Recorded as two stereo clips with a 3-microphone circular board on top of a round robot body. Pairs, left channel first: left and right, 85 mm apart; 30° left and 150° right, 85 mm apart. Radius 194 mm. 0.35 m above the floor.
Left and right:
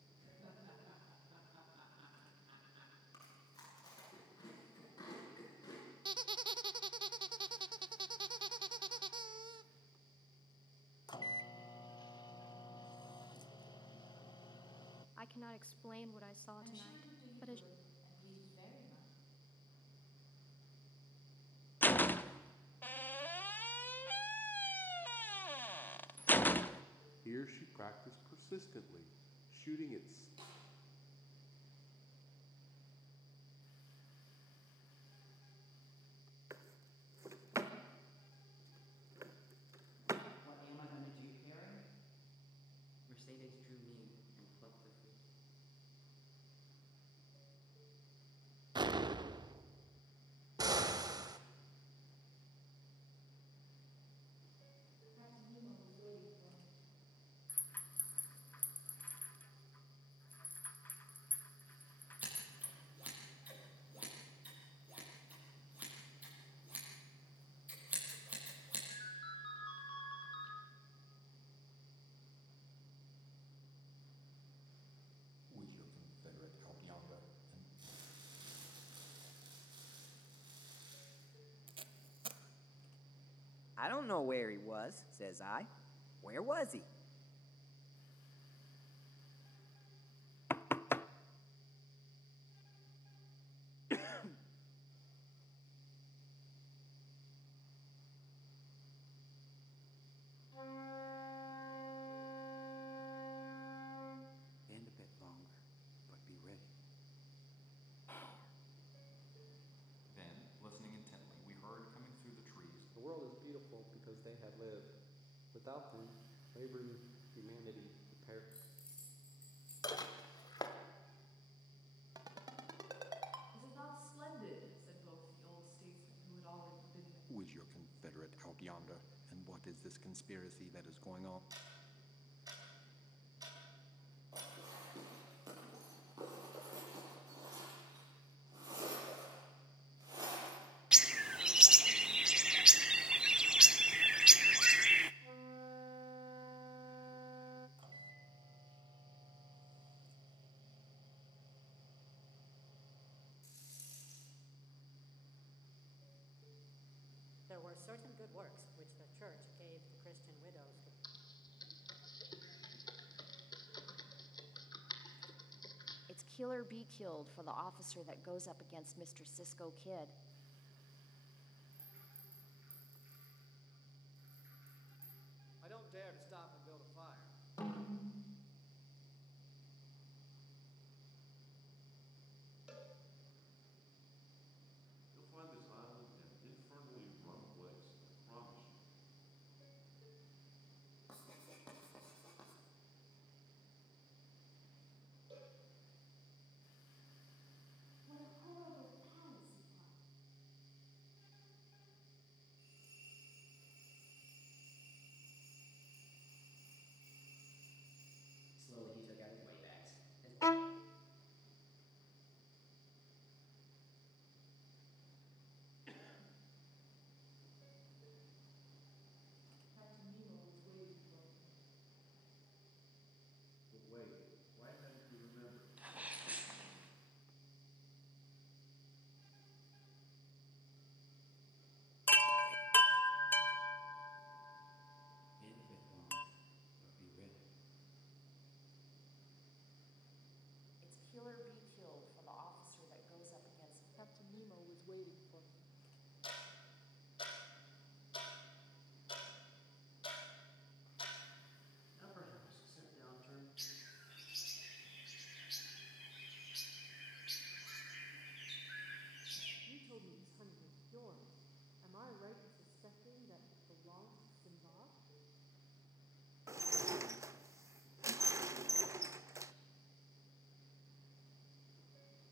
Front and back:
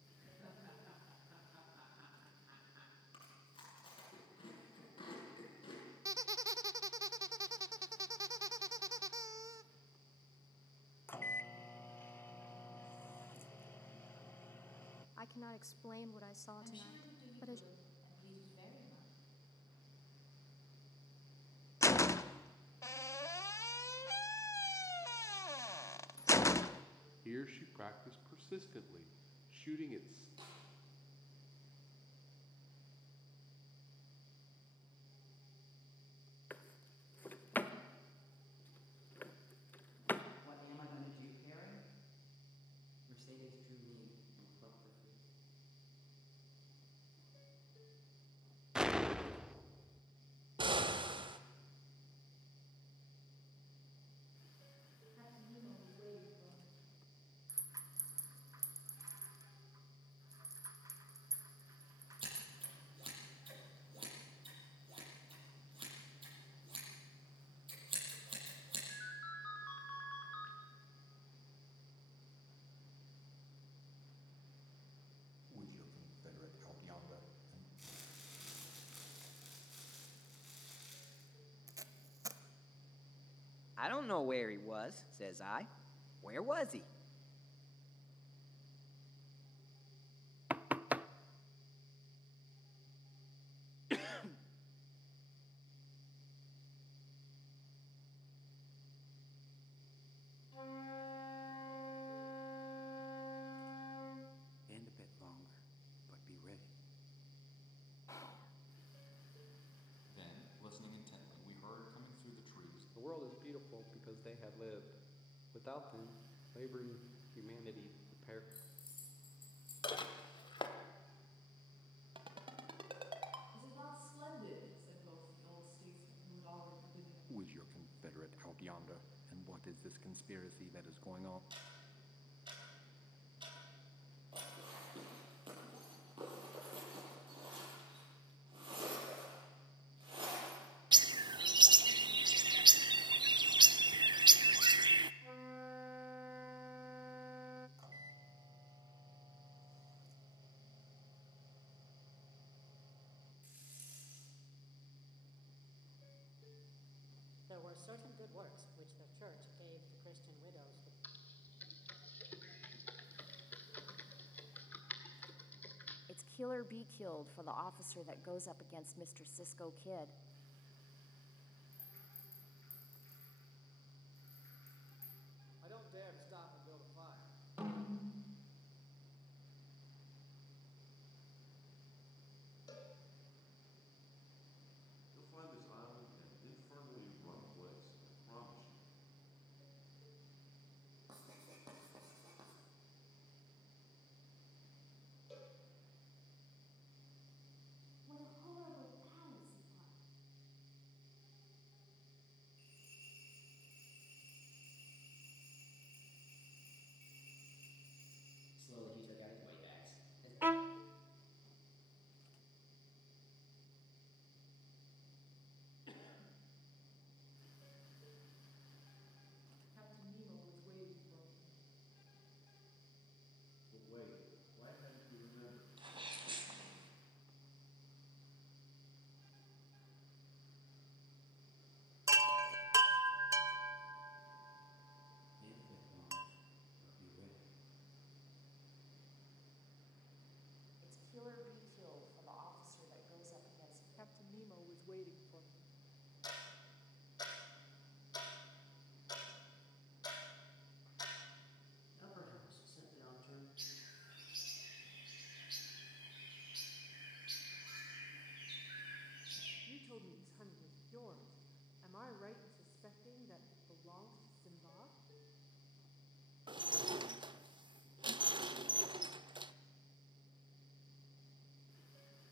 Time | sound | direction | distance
0.2 | laughter | 75° right | 7.5 m
3.1 | chewing | 45° left | 8 m
6.0 | a squeak | 105° right | 0.8 m
11.1 | a microwave | 90° left | 0.9 m
15.2 | a woman speaking | 25° left | 0.9 m
16.6 | a woman speaking | 50° left | 5 m
21.8 | a door slam | 40° left | 0.9 m
27.2 | a man speaking | 135° left | 1.4 m
30.4 | a snare drum | 120° right | 9 m
36.5 | a drawer | 40° right | 1.3 m
40.4 | a woman speaking | 60° left | 4.5 m
43.1 | a man speaking | 165° left | 6 m
48.8 | an explosion | 70° right | 0.7 m
50.6 | an explosion | 135° right | 1.3 m
55.2 | a woman speaking | 70° right | 7.5 m
57.5 | a rattle | 160° left | 1.5 m
62.2 | scissors | 160° right | 8 m
68.9 | a ringtone | 100° left | 3.5 m
75.5 | a man speaking | 110° right | 3.5 m
77.8 | crumpling | 60° right | 6 m
81.7 | tape being pulled | 100° right | 1.0 m
83.8 | a man speaking | 95° left | 0.8 m
90.5 | knocking | 145° left | 0.6 m
93.9 | a cough | 120° left | 0.9 m
100.5 | a flute | 55° left | 2.0 m
104.7 | a man speaking | 65° left | 1.6 m
108.1 | whispering | 40° left | 1.4 m
110.1 | a man speaking | 20° left | 3.5 m
113.0 | a man speaking | 50° right | 1.8 m
118.5 | keys jangling | 10° left | 7 m
119.8 | dishes clattering | 50° left | 1.8 m
122.2 | a ringtone | 135° right | 1.9 m
123.5 | a woman speaking | 170° right | 6.5 m
127.3 | a man speaking | 165° left | 1.4 m
131.5 | ticking | 135° right | 5 m
134.3 | dishes clattering | 135° right | 9.5 m
140.9 | a bird | 170° right | 0.6 m
145.2 | a flute | 80° right | 0.7 m
147.8 | a microwave | 110° right | 1.9 m
153.4 | a rattle | 140° left | 7.5 m
157.5 | a man speaking | 150° right | 2.5 m
161.0 | typing on a keyboard | 95° left | 2.5 m
166.1 | a woman speaking | 20° left | 0.8 m
171.7 | a rattle | 30° right | 6 m
175.6 | a man speaking | 175° right | 2.5 m
177.6 | a snare drum | 140° left | 7 m
182.7 | a cowbell | 10° right | 3.5 m
185.2 | a man speaking | 25° right | 6.5 m
191.1 | writing | 165° left | 6.5 m
195.3 | a cowbell | 60° right | 9.5 m
198.1 | a woman speaking | 105° right | 5 m
202.6 | a bell | 35° right | 9 m
208.6 | a man speaking | 35° left | 8 m
210.4 | a violin | 145° left | 0.6 m
215.9 | a cough | 5° left | 3.5 m
219.8 | a woman speaking | 90° right | 7 m
223.7 | a man speaking | 35° left | 8.5 m
225.8 | a sneeze | 165° right | 4.5 m
232.1 | a chime | 155° left | 0.8 m
235.4 | a man speaking | 175° left | 8 m
240.8 | a woman speaking | 155° left | 4 m
244.0 | a woman speaking | 80° left | 1.4 m
246.2 | ticking | 70° left | 5 m
251.9 | a man speaking | 10° left | 7.5 m
253.6 | a bird | straight behind | 8 m
259.7 | a woman speaking | 55° right | 1.9 m
266.5 | dishes clattering | 145° right | 0.9 m